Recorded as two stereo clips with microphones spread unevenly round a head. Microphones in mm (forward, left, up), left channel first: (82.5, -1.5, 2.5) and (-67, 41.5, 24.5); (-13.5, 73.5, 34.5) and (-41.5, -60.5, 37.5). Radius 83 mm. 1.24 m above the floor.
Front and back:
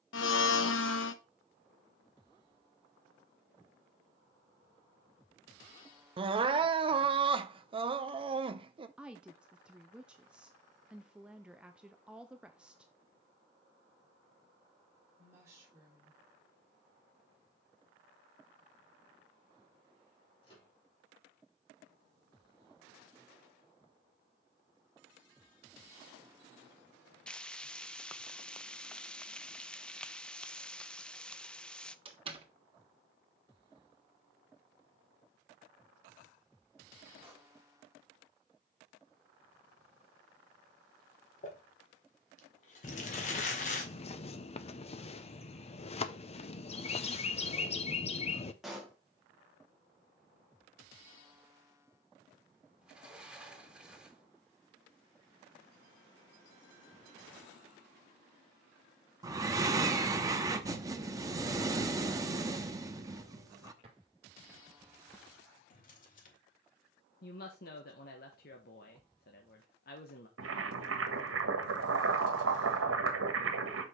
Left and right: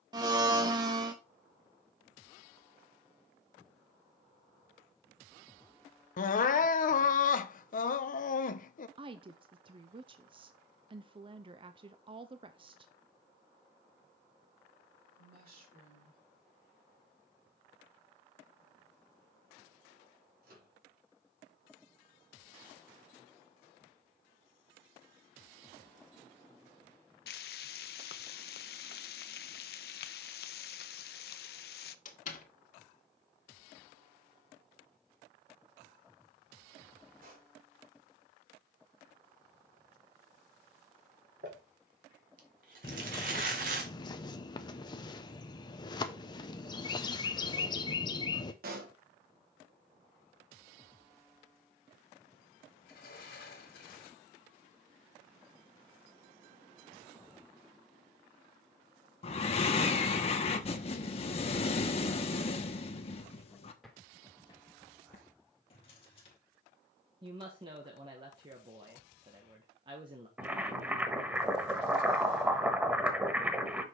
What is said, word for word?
I did the three witches, and Philander acted all the rest. Mushroom. You must know that when I left here a boy, said Edward, I was in love.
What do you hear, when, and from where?
0.1 s a blender: 35° right, 0.8 m
6.2 s crying: 105° left, 0.6 m
9.0 s a woman speaking: 105° right, 0.5 m
15.2 s a woman speaking: 120° right, 3.5 m
20.4 s a microwave: 75° right, 3 m
27.3 s frying: 75° left, 0.5 m
32.0 s a door slam: 110° left, 1.5 m
37.2 s a pop: 120° right, 4 m
41.4 s crumpling: 65° right, 1.5 m
42.8 s a bird: 20° left, 0.7 m
48.6 s a pop: 105° right, 1.7 m
52.8 s a sliding door: 85° left, 1.9 m
59.2 s breathing: 110° left, 0.8 m
63.8 s footsteps: 170° left, 1.6 m; by 65.2 s 60° left, 1.8 m
65.7 s a drawer: 20° left, 2.0 m
67.2 s a woman speaking: 40° right, 1.2 m
70.4 s boiling: straight behind, 1.3 m